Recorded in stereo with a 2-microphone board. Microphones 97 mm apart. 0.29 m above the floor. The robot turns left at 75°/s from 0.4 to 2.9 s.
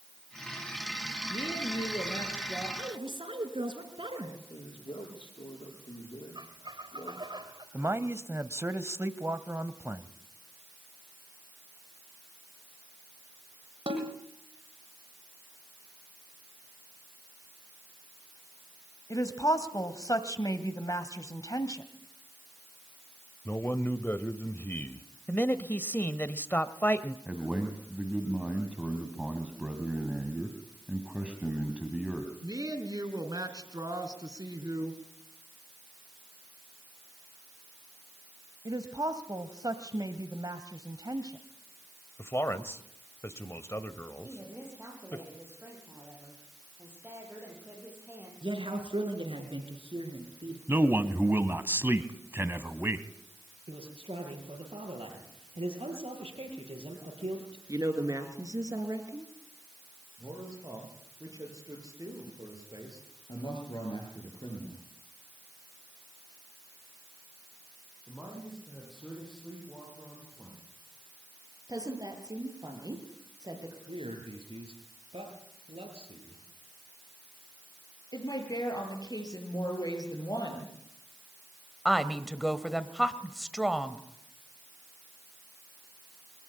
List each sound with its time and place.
1.3 s a woman speaking: 105° left, 4 m; by 2.7 s straight ahead, 4 m
2.8 s a woman speaking: 65° right (ahead or behind), 5 m; by 4.4 s 60° right (ahead or behind), 5 m
4.5 s a man speaking: 55° left (ahead or behind), 7.5 m
6.3 s a squeak: 50° right (ahead or behind), 4.5 m
7.7 s a man speaking: 30° right (ahead or behind), 1.3 m
13.9 s a snare drum: 75° right (ahead or behind), 7 m
19.1 s a woman speaking: 40° left (ahead or behind), 1.9 m
23.4 s a man speaking: 20° left (ahead or behind), 0.9 m
25.3 s a man speaking: 20° left (ahead or behind), 1.0 m
27.2 s a man speaking: 15° right (ahead or behind), 2.5 m
32.4 s a woman speaking: 45° right (ahead or behind), 3 m
38.6 s a woman speaking: 45° right (ahead or behind), 1.2 m
42.2 s a man speaking: 25° left (ahead or behind), 1.2 m
44.2 s a woman speaking: 20° right (ahead or behind), 9.5 m
48.4 s a man speaking: 60° right (ahead or behind), 4.5 m
50.7 s a man speaking: 25° right (ahead or behind), 1.6 m
53.7 s a man speaking: 80° right, 7.5 m
57.7 s a woman speaking: 35° right (ahead or behind), 3.5 m
60.2 s a man speaking: 35° right (ahead or behind), 7.5 m
63.3 s a man speaking: 50° left (ahead or behind), 6 m
68.1 s a man speaking: 5° left (ahead or behind), 8.5 m
71.7 s a woman speaking: 40° right (ahead or behind), 6 m
73.9 s a man speaking: 75° right (ahead or behind), 7 m
78.1 s a woman speaking: 40° left (ahead or behind), 7 m
81.8 s a woman speaking: 5° left (ahead or behind), 1.4 m